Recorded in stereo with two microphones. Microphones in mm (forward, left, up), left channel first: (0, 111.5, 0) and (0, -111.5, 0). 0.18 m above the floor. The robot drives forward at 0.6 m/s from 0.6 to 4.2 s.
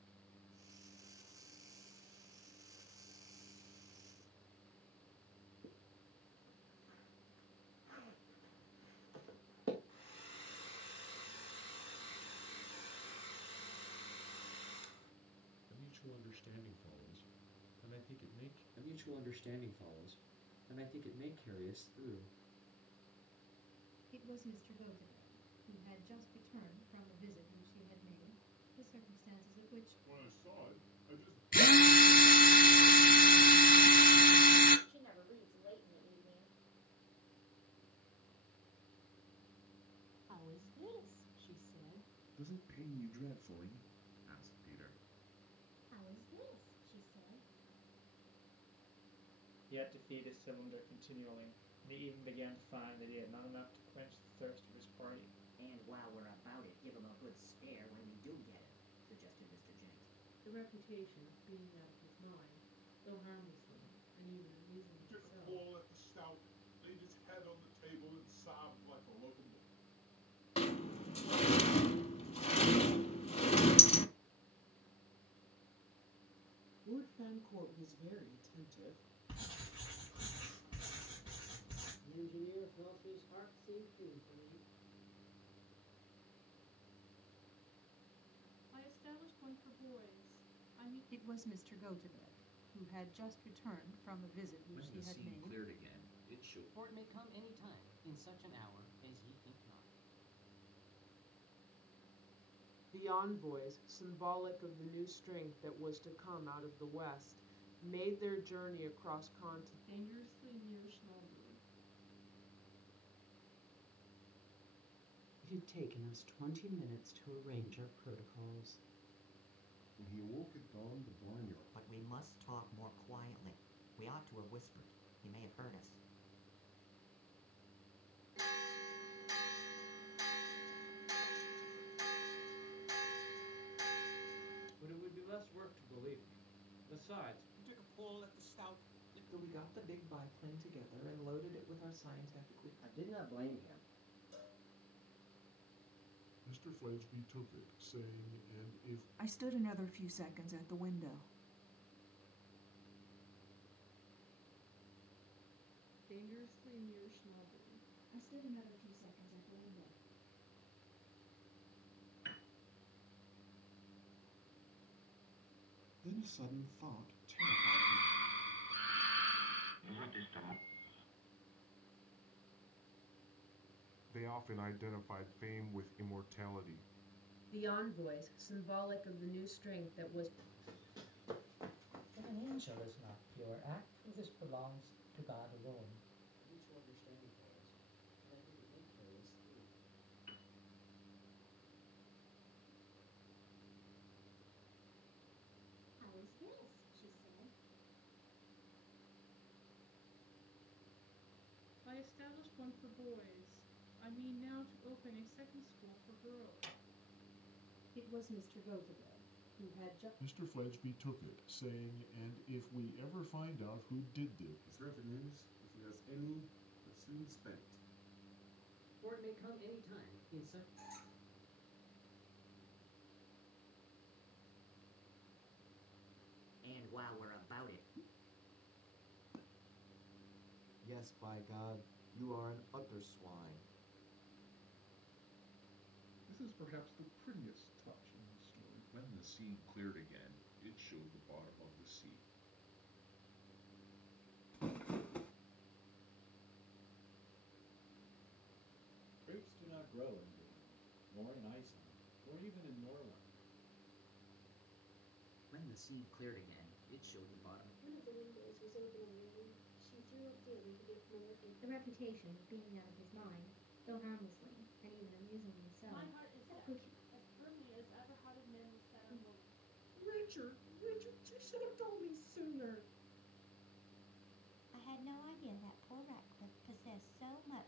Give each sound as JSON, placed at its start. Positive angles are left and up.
{"t": 5.6, "sound": "a zipper", "side_deg": -75, "distance_m": 3.0}
{"t": 9.9, "sound": "a hair dryer", "side_deg": 25, "distance_m": 1.7}
{"t": 15.7, "sound": "a man speaking", "side_deg": 30, "distance_m": 1.9}
{"t": 18.8, "sound": "a man speaking", "side_deg": -60, "distance_m": 3.0}
{"t": 24.1, "sound": "a woman speaking", "side_deg": -35, "distance_m": 2.0}
{"t": 30.1, "sound": "a man speaking", "side_deg": -65, "distance_m": 4.0}
{"t": 31.5, "sound": "a drill", "side_deg": 40, "distance_m": 0.9}
{"t": 34.9, "sound": "a woman speaking", "side_deg": -75, "distance_m": 5.5}
{"t": 40.3, "sound": "a woman speaking", "side_deg": -25, "distance_m": 1.3}
{"t": 42.4, "sound": "a man speaking", "side_deg": -10, "distance_m": 1.8}
{"t": 45.9, "sound": "a woman speaking", "side_deg": -55, "distance_m": 2.5}
{"t": 49.7, "sound": "a man speaking", "side_deg": -25, "distance_m": 3.0}
{"t": 55.6, "sound": "a man speaking", "side_deg": -15, "distance_m": 3.5}
{"t": 60.5, "sound": "a woman speaking", "side_deg": 35, "distance_m": 2.5}
{"t": 65.0, "sound": "a man speaking", "side_deg": -70, "distance_m": 5.0}
{"t": 70.6, "sound": "a sliding door", "side_deg": 30, "distance_m": 0.6}
{"t": 76.8, "sound": "a woman speaking", "side_deg": -75, "distance_m": 5.0}
{"t": 79.3, "sound": "writing", "side_deg": -20, "distance_m": 5.5}
{"t": 82.0, "sound": "a man speaking", "side_deg": 25, "distance_m": 2.5}
{"t": 88.7, "sound": "a woman speaking", "side_deg": -25, "distance_m": 2.0}
{"t": 91.1, "sound": "a woman speaking", "side_deg": 0, "distance_m": 1.1}
{"t": 94.7, "sound": "a man speaking", "side_deg": -50, "distance_m": 2.5}
{"t": 96.8, "sound": "a man speaking", "side_deg": -20, "distance_m": 1.3}
{"t": 102.9, "sound": "a woman speaking", "side_deg": -15, "distance_m": 1.1}
{"t": 109.9, "sound": "a woman speaking", "side_deg": -30, "distance_m": 2.0}
{"t": 115.4, "sound": "a woman speaking", "side_deg": -35, "distance_m": 1.6}
{"t": 120.0, "sound": "a man speaking", "side_deg": 10, "distance_m": 2.5}
{"t": 121.7, "sound": "a man speaking", "side_deg": 30, "distance_m": 1.1}
{"t": 128.4, "sound": "a bell", "side_deg": -15, "distance_m": 1.1}
{"t": 134.8, "sound": "a man speaking", "side_deg": -60, "distance_m": 3.5}
{"t": 137.6, "sound": "a man speaking", "side_deg": -25, "distance_m": 1.1}
{"t": 139.3, "sound": "a woman speaking", "side_deg": -65, "distance_m": 3.5}
{"t": 142.8, "sound": "a man speaking", "side_deg": -30, "distance_m": 4.5}
{"t": 144.3, "sound": "a cowbell", "side_deg": -70, "distance_m": 6.0}
{"t": 146.4, "sound": "a man speaking", "side_deg": -25, "distance_m": 1.8}
{"t": 149.2, "sound": "a woman speaking", "side_deg": -10, "distance_m": 1.2}
{"t": 156.1, "sound": "a woman speaking", "side_deg": -45, "distance_m": 2.5}
{"t": 158.1, "sound": "a woman speaking", "side_deg": -45, "distance_m": 2.5}
{"t": 162.2, "sound": "a piano", "side_deg": 50, "distance_m": 1.5}
{"t": 166.0, "sound": "a man speaking", "side_deg": -30, "distance_m": 1.8}
{"t": 167.4, "sound": "a scream", "side_deg": -65, "distance_m": 4.0}
{"t": 169.8, "sound": "a man speaking", "side_deg": -30, "distance_m": 1.4}
{"t": 174.1, "sound": "a man speaking", "side_deg": -10, "distance_m": 1.0}
{"t": 177.5, "sound": "a woman speaking", "side_deg": 45, "distance_m": 1.8}
{"t": 180.4, "sound": "running footsteps", "side_deg": -20, "distance_m": 3.5}
{"t": 182.2, "sound": "a man speaking", "side_deg": -55, "distance_m": 4.0}
{"t": 186.4, "sound": "a man speaking", "side_deg": -15, "distance_m": 5.5}
{"t": 190.3, "sound": "a piano", "side_deg": -40, "distance_m": 1.5}
{"t": 196.0, "sound": "a woman speaking", "side_deg": -45, "distance_m": 2.0}
{"t": 201.8, "sound": "a woman speaking", "side_deg": -55, "distance_m": 2.5}
{"t": 206.6, "sound": "a snare drum", "side_deg": -35, "distance_m": 5.5}
{"t": 207.9, "sound": "a woman speaking", "side_deg": -30, "distance_m": 5.0}
{"t": 210.2, "sound": "a man speaking", "side_deg": 25, "distance_m": 1.4}
{"t": 214.7, "sound": "a man speaking", "side_deg": -80, "distance_m": 6.5}
{"t": 219.0, "sound": "a man speaking", "side_deg": -45, "distance_m": 2.5}
{"t": 220.8, "sound": "a squeak", "side_deg": -45, "distance_m": 2.5}
{"t": 226.6, "sound": "a man speaking", "side_deg": 20, "distance_m": 2.0}
{"t": 227.9, "sound": "a pop", "side_deg": -15, "distance_m": 1.5}
{"t": 230.8, "sound": "a man speaking", "side_deg": -15, "distance_m": 1.1}
{"t": 236.3, "sound": "a man speaking", "side_deg": -55, "distance_m": 2.5}
{"t": 238.9, "sound": "a man speaking", "side_deg": -65, "distance_m": 2.5}
{"t": 244.5, "sound": "crumpling", "side_deg": 5, "distance_m": 0.9}
{"t": 249.3, "sound": "a man speaking", "side_deg": -30, "distance_m": 4.0}
{"t": 255.5, "sound": "a man speaking", "side_deg": 15, "distance_m": 2.0}
{"t": 257.8, "sound": "a woman speaking", "side_deg": 25, "distance_m": 3.5}
{"t": 261.6, "sound": "a woman speaking", "side_deg": -40, "distance_m": 3.5}
{"t": 265.9, "sound": "a woman speaking", "side_deg": -65, "distance_m": 4.5}
{"t": 269.1, "sound": "a woman speaking", "side_deg": -40, "distance_m": 2.0}
{"t": 274.7, "sound": "a woman speaking", "side_deg": 30, "distance_m": 1.3}